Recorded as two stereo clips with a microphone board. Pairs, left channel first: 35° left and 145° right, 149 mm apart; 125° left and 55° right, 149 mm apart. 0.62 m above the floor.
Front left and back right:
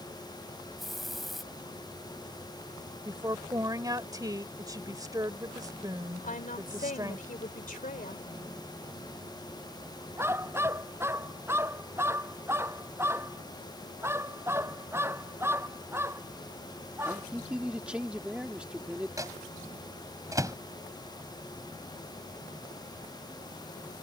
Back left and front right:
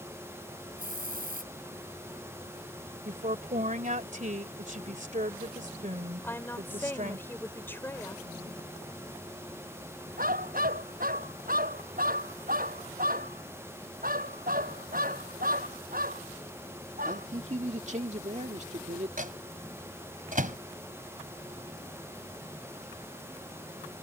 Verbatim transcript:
Before pouring out tea, it should be stirred with a spoon. I'm not with saying that he would betray us. I think you need to change the values to get it.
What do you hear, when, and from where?
0.8 s a hiss: 55° right
3.0 s a woman speaking: 80° right
6.2 s a woman speaking: 50° left
10.2 s a dog barking: 70° right
17.1 s a man speaking: 65° right
19.2 s a microwave: 80° right